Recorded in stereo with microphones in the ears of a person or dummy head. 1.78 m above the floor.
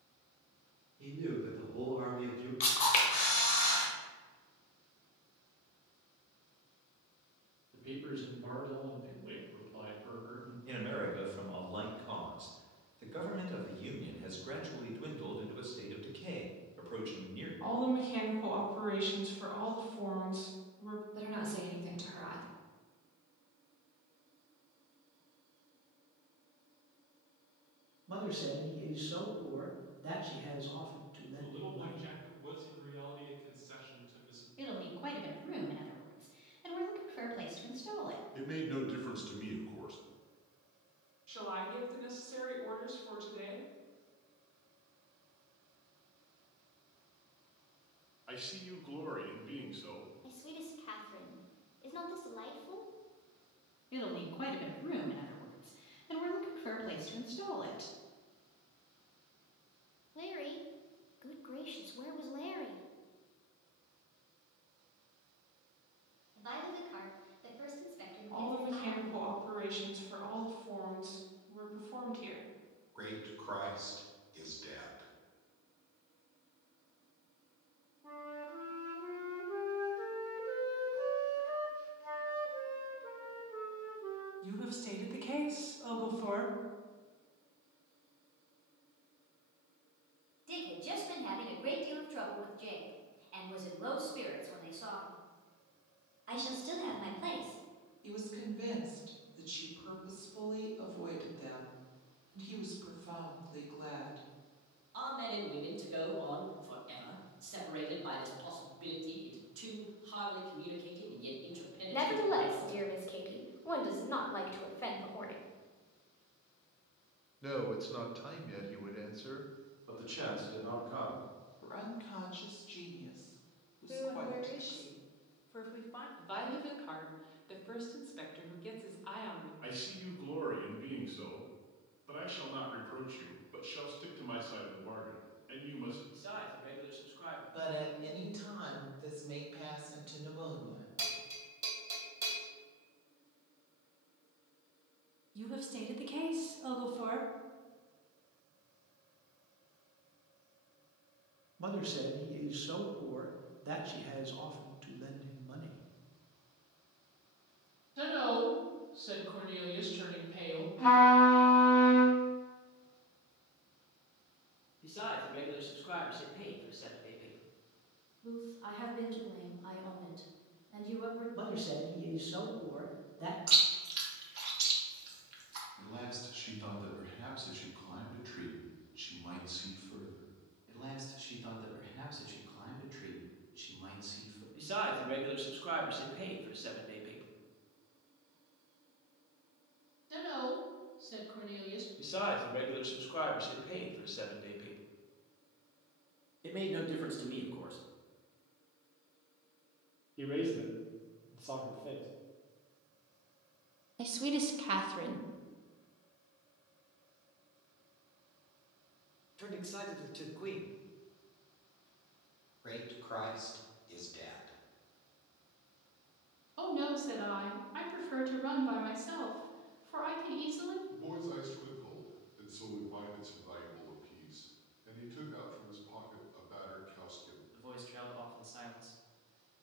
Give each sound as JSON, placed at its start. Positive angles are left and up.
{"t": 1.0, "sound": "a man speaking", "side_deg": -65, "distance_m": 1.6}
{"t": 2.6, "sound": "a camera shutter", "side_deg": 45, "distance_m": 0.7}
{"t": 7.7, "sound": "a man speaking", "side_deg": -60, "distance_m": 1.2}
{"t": 10.7, "sound": "a man speaking", "side_deg": -40, "distance_m": 0.9}
{"t": 17.6, "sound": "a woman speaking", "side_deg": -15, "distance_m": 1.1}
{"t": 21.1, "sound": "a woman speaking", "side_deg": -75, "distance_m": 1.9}
{"t": 28.1, "sound": "a man speaking", "side_deg": -70, "distance_m": 1.5}
{"t": 31.4, "sound": "a man speaking", "side_deg": -75, "distance_m": 1.6}
{"t": 34.6, "sound": "a woman speaking", "side_deg": -10, "distance_m": 1.1}
{"t": 38.4, "sound": "a man speaking", "side_deg": -5, "distance_m": 1.1}
{"t": 41.3, "sound": "a woman speaking", "side_deg": -80, "distance_m": 1.8}
{"t": 48.3, "sound": "a man speaking", "side_deg": -5, "distance_m": 0.6}
{"t": 50.2, "sound": "a woman speaking", "side_deg": 35, "distance_m": 0.7}
{"t": 53.9, "sound": "a woman speaking", "side_deg": 35, "distance_m": 0.6}
{"t": 60.1, "sound": "a woman speaking", "side_deg": 45, "distance_m": 0.5}
{"t": 66.3, "sound": "a woman speaking", "side_deg": -75, "distance_m": 1.9}
{"t": 68.3, "sound": "a woman speaking", "side_deg": -50, "distance_m": 1.4}
{"t": 73.0, "sound": "a man speaking", "side_deg": -15, "distance_m": 0.9}
{"t": 78.0, "sound": "a flute", "side_deg": -10, "distance_m": 0.6}
{"t": 84.4, "sound": "a woman speaking", "side_deg": -20, "distance_m": 0.9}
{"t": 90.5, "sound": "a woman speaking", "side_deg": -40, "distance_m": 1.2}
{"t": 96.3, "sound": "a woman speaking", "side_deg": -40, "distance_m": 0.9}
{"t": 98.0, "sound": "a woman speaking", "side_deg": -80, "distance_m": 2.0}
{"t": 104.9, "sound": "a man speaking", "side_deg": -85, "distance_m": 1.7}
{"t": 111.9, "sound": "a woman speaking", "side_deg": 20, "distance_m": 0.7}
{"t": 117.4, "sound": "a man speaking", "side_deg": 5, "distance_m": 0.7}
{"t": 119.9, "sound": "a man speaking", "side_deg": -80, "distance_m": 1.9}
{"t": 121.6, "sound": "a woman speaking", "side_deg": 45, "distance_m": 0.5}
{"t": 123.9, "sound": "a woman speaking", "side_deg": 10, "distance_m": 0.7}
{"t": 126.2, "sound": "a woman speaking", "side_deg": 0, "distance_m": 0.9}
{"t": 129.6, "sound": "a man speaking", "side_deg": -65, "distance_m": 1.5}
{"t": 136.1, "sound": "a man speaking", "side_deg": -70, "distance_m": 1.7}
{"t": 137.5, "sound": "a woman speaking", "side_deg": -30, "distance_m": 0.9}
{"t": 141.0, "sound": "a bell", "side_deg": -25, "distance_m": 0.8}
{"t": 145.3, "sound": "a woman speaking", "side_deg": -40, "distance_m": 0.8}
{"t": 151.6, "sound": "a man speaking", "side_deg": -75, "distance_m": 0.8}
{"t": 158.0, "sound": "a woman speaking", "side_deg": -50, "distance_m": 1.2}
{"t": 160.8, "sound": "a trumpet", "side_deg": 15, "distance_m": 1.0}
{"t": 164.8, "sound": "a man speaking", "side_deg": 40, "distance_m": 1.0}
{"t": 168.2, "sound": "a woman speaking", "side_deg": -50, "distance_m": 1.4}
{"t": 171.3, "sound": "a man speaking", "side_deg": -65, "distance_m": 1.5}
{"t": 173.5, "sound": "chewing", "side_deg": -60, "distance_m": 0.9}
{"t": 175.8, "sound": "a man speaking", "side_deg": -55, "distance_m": 1.8}
{"t": 180.7, "sound": "a man speaking", "side_deg": -65, "distance_m": 1.8}
{"t": 184.6, "sound": "a man speaking", "side_deg": -30, "distance_m": 0.6}
{"t": 190.1, "sound": "a woman speaking", "side_deg": -60, "distance_m": 1.7}
{"t": 192.0, "sound": "a man speaking", "side_deg": 20, "distance_m": 0.8}
{"t": 196.4, "sound": "a man speaking", "side_deg": -20, "distance_m": 0.5}
{"t": 200.2, "sound": "a man speaking", "side_deg": -20, "distance_m": 0.8}
{"t": 204.0, "sound": "a woman speaking", "side_deg": -35, "distance_m": 0.6}
{"t": 209.4, "sound": "a man speaking", "side_deg": 0, "distance_m": 0.9}
{"t": 212.6, "sound": "a man speaking", "side_deg": 20, "distance_m": 0.9}
{"t": 216.6, "sound": "a woman speaking", "side_deg": -75, "distance_m": 1.3}
{"t": 220.9, "sound": "a man speaking", "side_deg": -80, "distance_m": 1.9}
{"t": 227.5, "sound": "a man speaking", "side_deg": -30, "distance_m": 0.6}